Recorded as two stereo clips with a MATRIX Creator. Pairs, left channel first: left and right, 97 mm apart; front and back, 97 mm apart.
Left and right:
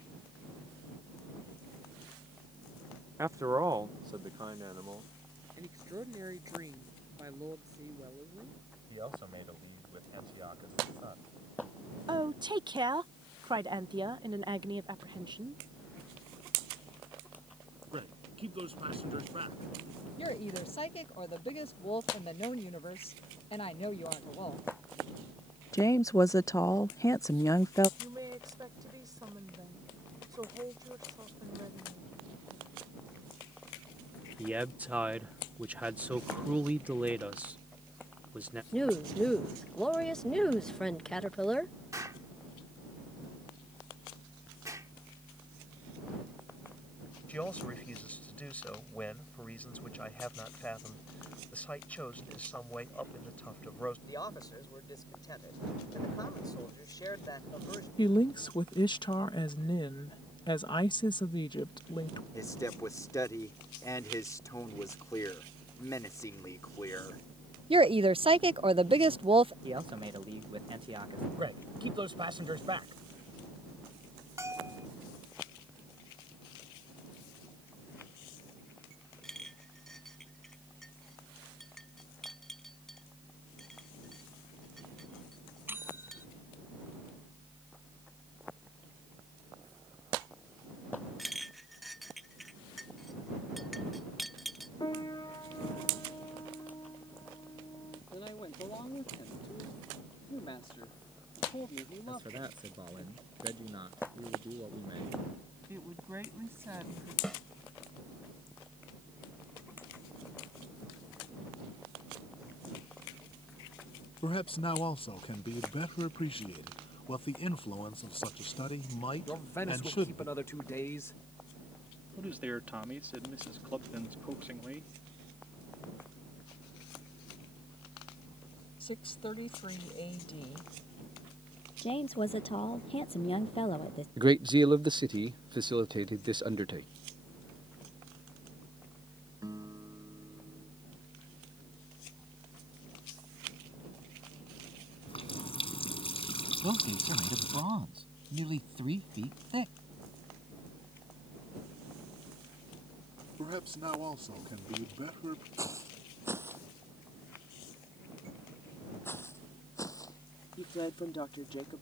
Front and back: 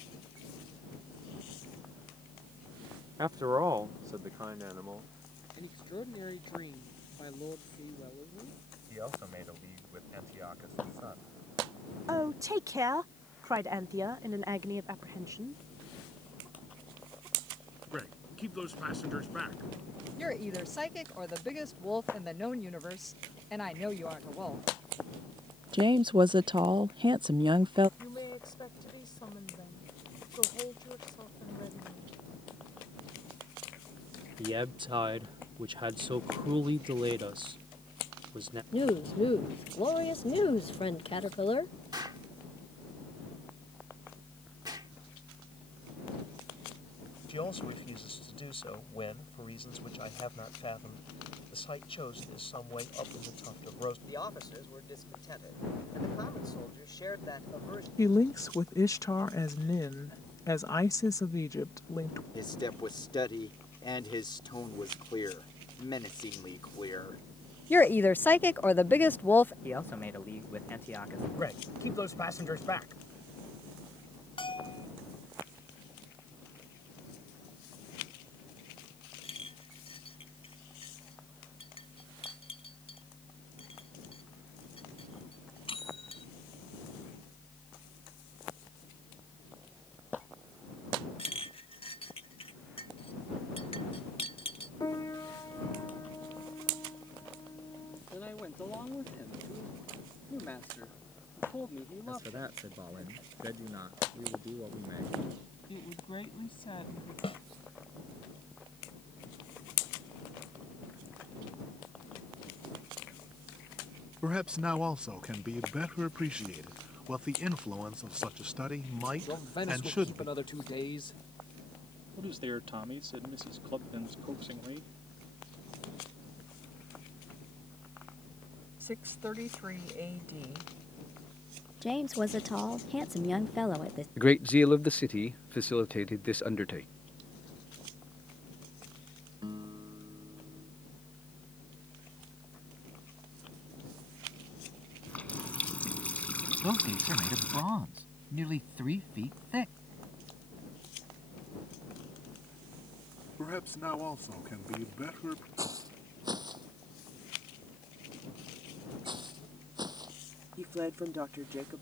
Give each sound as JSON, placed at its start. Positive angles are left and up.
{"t": 3.2, "sound": "a man speaking", "azimuth_deg": -145}
{"t": 5.6, "sound": "a woman speaking", "azimuth_deg": -35}
{"t": 8.9, "sound": "a man speaking", "azimuth_deg": -120}
{"t": 12.1, "sound": "a woman speaking", "azimuth_deg": -125}
{"t": 17.9, "sound": "a man speaking", "azimuth_deg": -90}
{"t": 20.2, "sound": "a woman speaking", "azimuth_deg": 90}
{"t": 25.7, "sound": "a woman speaking", "azimuth_deg": 145}
{"t": 28.0, "sound": "a woman speaking", "azimuth_deg": -40}
{"t": 34.4, "sound": "a man speaking", "azimuth_deg": -160}
{"t": 38.7, "sound": "a woman speaking", "azimuth_deg": 5}
{"t": 41.9, "sound": "an explosion", "azimuth_deg": -140}
{"t": 47.3, "sound": "a man speaking", "azimuth_deg": 15}
{"t": 54.1, "sound": "a man speaking", "azimuth_deg": 45}
{"t": 58.0, "sound": "a woman speaking", "azimuth_deg": 55}
{"t": 62.3, "sound": "a man speaking", "azimuth_deg": 35}
{"t": 67.7, "sound": "a woman speaking", "azimuth_deg": -70}
{"t": 69.6, "sound": "a man speaking", "azimuth_deg": -65}
{"t": 71.4, "sound": "a man speaking", "azimuth_deg": -55}
{"t": 74.4, "sound": "a bell", "azimuth_deg": -30}
{"t": 79.2, "sound": "a clink", "azimuth_deg": 5}
{"t": 85.7, "sound": "a bell", "azimuth_deg": -20}
{"t": 91.2, "sound": "a clink", "azimuth_deg": 0}
{"t": 94.8, "sound": "a piano", "azimuth_deg": 50}
{"t": 98.1, "sound": "a man speaking", "azimuth_deg": 70}
{"t": 102.1, "sound": "a man speaking", "azimuth_deg": -130}
{"t": 105.7, "sound": "a woman speaking", "azimuth_deg": -25}
{"t": 107.2, "sound": "a snare drum", "azimuth_deg": 5}
{"t": 114.2, "sound": "a man speaking", "azimuth_deg": 100}
{"t": 119.3, "sound": "a man speaking", "azimuth_deg": 30}
{"t": 122.2, "sound": "a man speaking", "azimuth_deg": -160}
{"t": 128.8, "sound": "a woman speaking", "azimuth_deg": 110}
{"t": 131.8, "sound": "a woman speaking", "azimuth_deg": 90}
{"t": 134.2, "sound": "a man speaking", "azimuth_deg": -70}
{"t": 139.4, "sound": "a guitar", "azimuth_deg": -140}
{"t": 145.1, "sound": "a running tap", "azimuth_deg": 75}
{"t": 146.6, "sound": "a man speaking", "azimuth_deg": -105}
{"t": 153.4, "sound": "a man speaking", "azimuth_deg": -70}
{"t": 155.6, "sound": "footsteps", "azimuth_deg": -135}
{"t": 159.1, "sound": "footsteps", "azimuth_deg": 155}
{"t": 160.6, "sound": "a woman speaking", "azimuth_deg": 120}